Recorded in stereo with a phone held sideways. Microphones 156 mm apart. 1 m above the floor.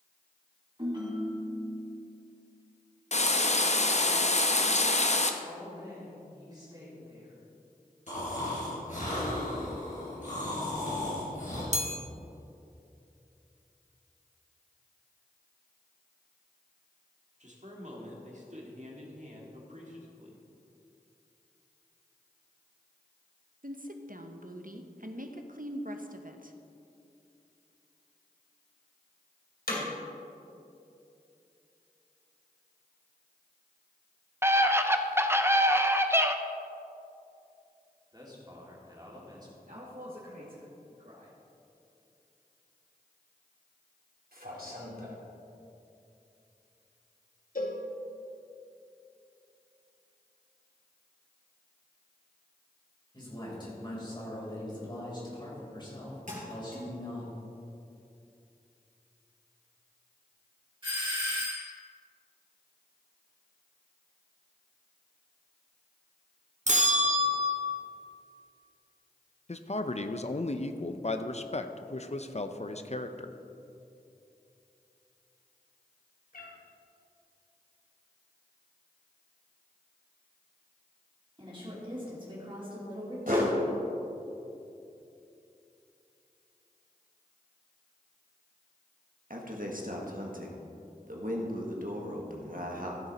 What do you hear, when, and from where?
0.8 s a ringtone: 30° right (ahead or behind), 3 m
3.1 s frying: 45° left (ahead or behind), 0.7 m
5.4 s a woman speaking: 30° right (ahead or behind), 3.5 m
8.1 s snoring: 55° left (ahead or behind), 4 m
11.7 s a chime: 45° right (ahead or behind), 0.9 m
17.4 s a man speaking: 50° right (ahead or behind), 1.8 m
23.6 s a woman speaking: 65° right (ahead or behind), 0.8 m
29.7 s hammering: 85° left, 2.5 m
34.4 s a scream: 15° right (ahead or behind), 0.7 m
38.1 s a man speaking: 25° right (ahead or behind), 2.5 m
39.7 s a man speaking: 65° right (ahead or behind), 2 m
44.3 s a man speaking: 75° right (ahead or behind), 3 m
47.5 s a cowbell: 65° left (ahead or behind), 1.2 m
53.1 s a man speaking: 30° left (ahead or behind), 4 m
56.3 s a thud: 55° right (ahead or behind), 4 m
60.8 s a doorbell: 30° right (ahead or behind), 2.5 m
66.7 s a bell: 50° right (ahead or behind), 0.8 m
69.5 s a man speaking: 45° left (ahead or behind), 0.6 m
76.3 s a cat meowing: 70° left (ahead or behind), 1.5 m
81.4 s a woman speaking: 35° right (ahead or behind), 2.5 m
83.3 s a whoosh: 65° right (ahead or behind), 2 m
89.3 s a man speaking: 65° right (ahead or behind), 1.4 m